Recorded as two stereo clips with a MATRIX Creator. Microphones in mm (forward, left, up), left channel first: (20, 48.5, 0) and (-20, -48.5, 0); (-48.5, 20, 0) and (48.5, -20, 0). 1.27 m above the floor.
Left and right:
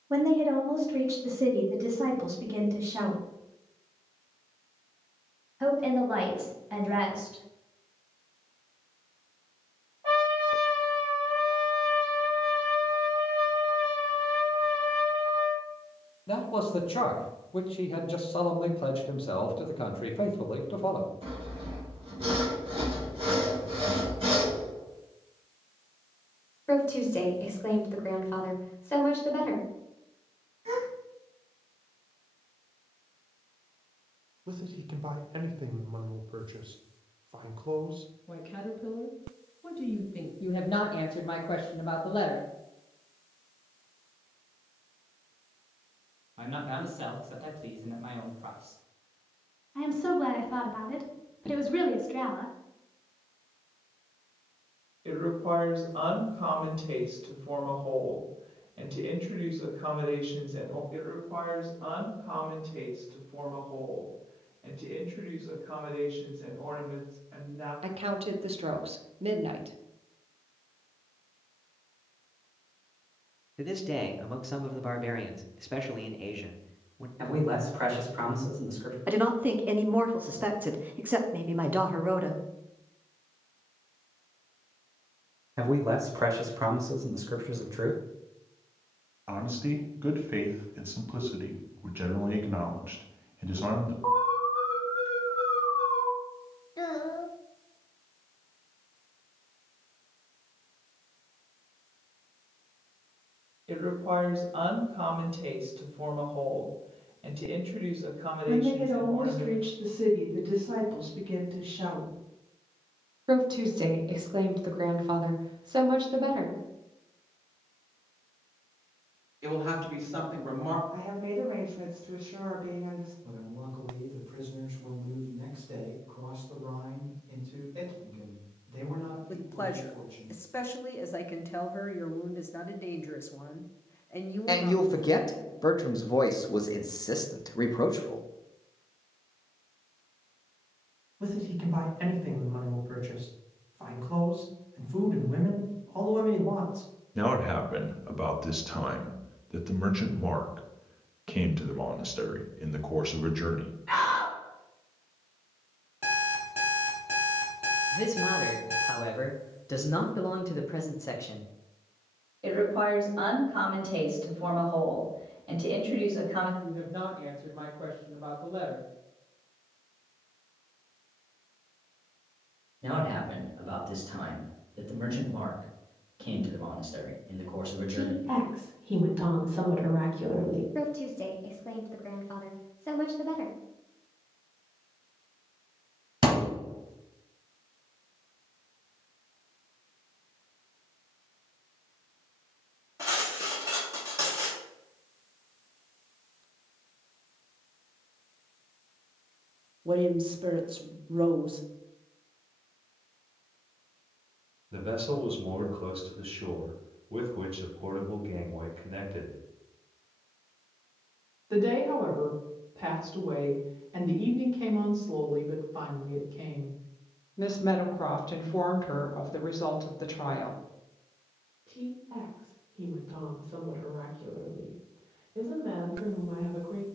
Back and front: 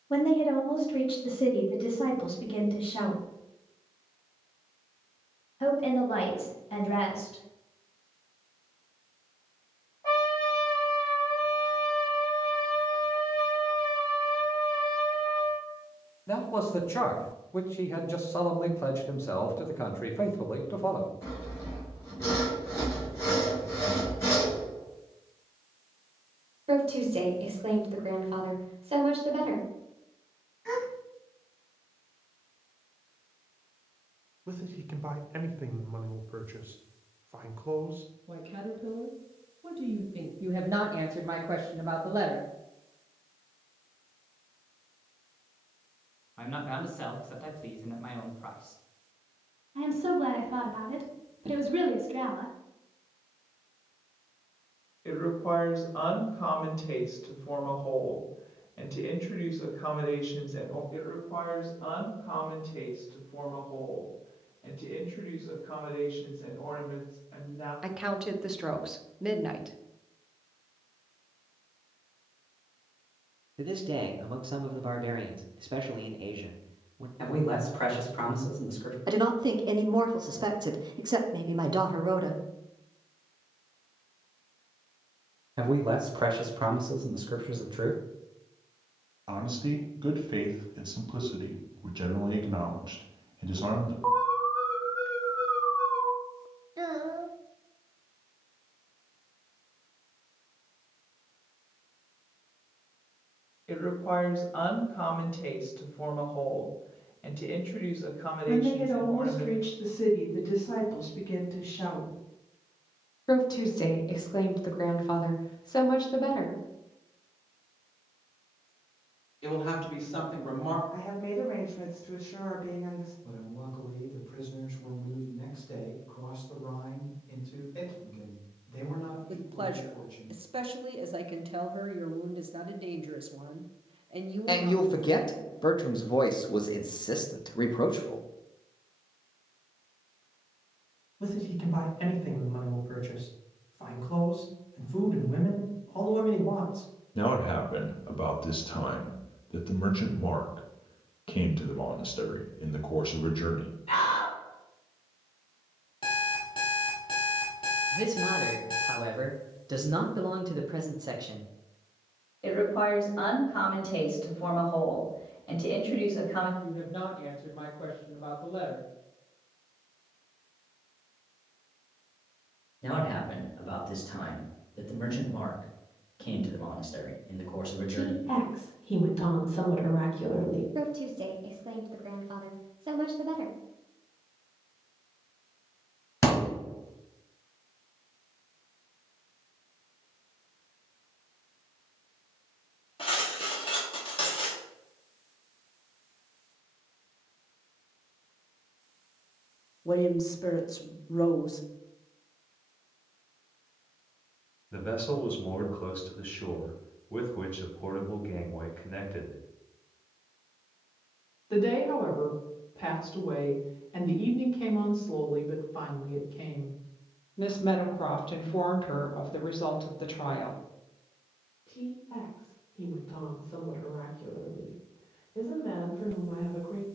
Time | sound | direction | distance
0.1 | a woman speaking | 175° right | 1.5 m
5.6 | a woman speaking | 170° left | 1.9 m
10.0 | a trumpet | 150° right | 2 m
16.3 | a man speaking | 90° left | 0.7 m
21.2 | sawing | 145° right | 2.5 m
26.7 | a woman speaking | straight ahead | 1.2 m
30.6 | a gasp | 115° right | 1.0 m
34.5 | a man speaking | 90° right | 0.6 m
38.3 | a woman speaking | 5° right | 1.5 m
40.4 | a woman speaking | 35° left | 0.5 m
46.4 | a man speaking | 125° right | 1.3 m
49.8 | a woman speaking | 15° right | 1.2 m
55.0 | a woman speaking | 145° right | 1.5 m
60.9 | a woman speaking | 170° right | 1.8 m
67.8 | a woman speaking | 105° right | 0.6 m
73.6 | a man speaking | 25° right | 0.7 m
77.2 | a man speaking | 175° right | 2.5 m
79.1 | a woman speaking | 45° right | 0.6 m
85.6 | a man speaking | 60° right | 0.7 m
89.3 | a man speaking | 50° right | 0.9 m
94.0 | an alarm | 80° left | 0.9 m
96.8 | a child speaking | 25° left | 0.5 m
103.7 | a woman speaking | 130° right | 1.2 m
108.5 | a woman speaking | 145° right | 1.7 m
113.3 | a woman speaking | 155° right | 0.9 m
119.4 | a woman speaking | 170° right | 2 m
120.9 | a woman speaking | 145° right | 0.8 m
123.2 | a man speaking | 155° right | 2 m
129.3 | a woman speaking | straight ahead | 0.6 m
134.5 | a man speaking | 115° left | 0.6 m
141.2 | a man speaking | straight behind | 2.5 m
147.2 | a man speaking | 160° left | 0.8 m
153.9 | a scream | 160° left | 0.8 m
156.0 | an alarm clock | straight behind | 1.5 m
157.9 | a man speaking | 15° left | 0.6 m
162.4 | a woman speaking | 155° right | 2.5 m
166.6 | a woman speaking | 170° right | 0.8 m
172.8 | a man speaking | 155° right | 2 m
177.9 | a woman speaking | 175° left | 2 m
180.8 | a woman speaking | 5° left | 0.7 m
186.2 | a thud | 150° right | 2 m
193.0 | cutlery clinking | 170° right | 1.4 m
199.8 | a woman speaking | 150° right | 0.7 m
204.7 | a man speaking | 130° right | 1.2 m
211.5 | a woman speaking | 165° right | 1.8 m
217.4 | a woman speaking | 120° left | 0.9 m
221.7 | a woman speaking | 155° right | 1.8 m